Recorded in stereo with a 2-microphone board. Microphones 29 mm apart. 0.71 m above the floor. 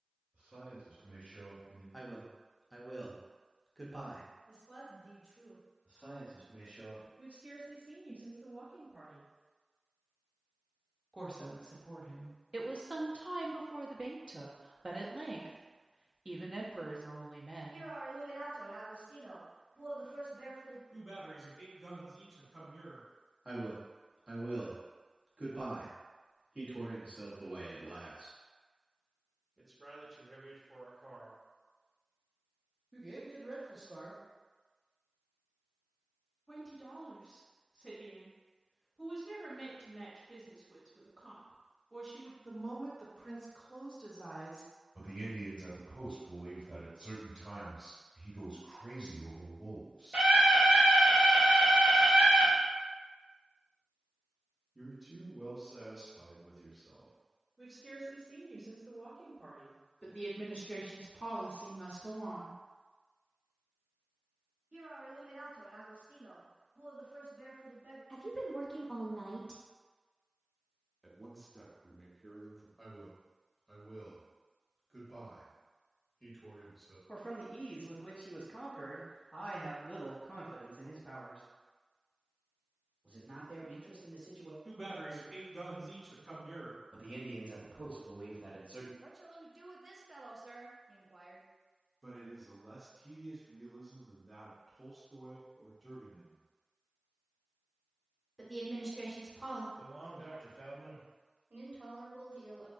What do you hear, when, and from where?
0.3 s a man speaking: 55° right (ahead or behind), 1.6 m
1.9 s a man speaking: 25° left (ahead or behind), 0.5 m
4.5 s a woman speaking: 20° left (ahead or behind), 1.1 m
5.8 s a man speaking: 45° right (ahead or behind), 1.3 m
7.2 s a woman speaking: 50° right (ahead or behind), 1.8 m
11.1 s a woman speaking: 35° left (ahead or behind), 0.7 m
12.5 s a woman speaking: 35° right (ahead or behind), 0.5 m
17.7 s a woman speaking: 50° right (ahead or behind), 1.6 m
20.9 s a man speaking: 20° right (ahead or behind), 1.1 m
23.4 s a man speaking: 35° right (ahead or behind), 1.0 m
29.6 s a man speaking: 5° left (ahead or behind), 0.6 m
32.9 s a man speaking: 20° right (ahead or behind), 0.9 m
36.5 s a woman speaking: 25° left (ahead or behind), 1.0 m
42.5 s a woman speaking: 30° left (ahead or behind), 0.7 m
45.0 s a man speaking: 30° right (ahead or behind), 1.7 m
50.1 s a scream: 25° right (ahead or behind), 1.0 m
54.8 s a man speaking: 20° right (ahead or behind), 0.8 m
57.6 s a woman speaking: centre (ahead or behind), 1.2 m
60.0 s a woman speaking: 35° left (ahead or behind), 1.2 m
64.7 s a woman speaking: 55° right (ahead or behind), 1.1 m
68.1 s a woman speaking: 30° left (ahead or behind), 0.6 m
71.0 s a man speaking: 10° left (ahead or behind), 0.5 m
72.8 s a man speaking: 20° left (ahead or behind), 1.0 m
77.1 s a man speaking: 50° left (ahead or behind), 0.8 m
83.0 s a man speaking: 50° right (ahead or behind), 1.4 m
84.7 s a man speaking: 25° left (ahead or behind), 1.0 m
86.9 s a man speaking: 35° right (ahead or behind), 0.8 m
89.0 s a woman speaking: 20° right (ahead or behind), 0.6 m
92.0 s a man speaking: 10° left (ahead or behind), 0.7 m
98.4 s a woman speaking: 15° left (ahead or behind), 0.8 m
99.8 s a man speaking: 25° left (ahead or behind), 0.9 m
101.5 s a woman speaking: 70° right (ahead or behind), 1.3 m